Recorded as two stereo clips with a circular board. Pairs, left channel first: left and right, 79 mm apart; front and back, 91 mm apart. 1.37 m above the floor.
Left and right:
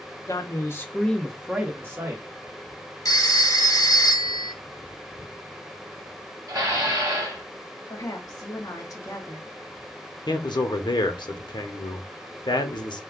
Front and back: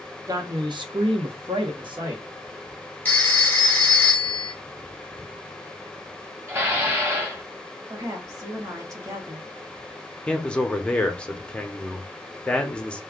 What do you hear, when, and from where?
0.3 s a man speaking: 130° left, 0.9 m; by 2.2 s 140° right, 1.0 m
3.0 s a phone ringing: 70° left, 1.0 m
6.5 s dishes clattering: 125° right, 1.0 m
7.9 s a woman speaking: 130° left, 1.1 m
10.3 s a man speaking: 80° left, 0.7 m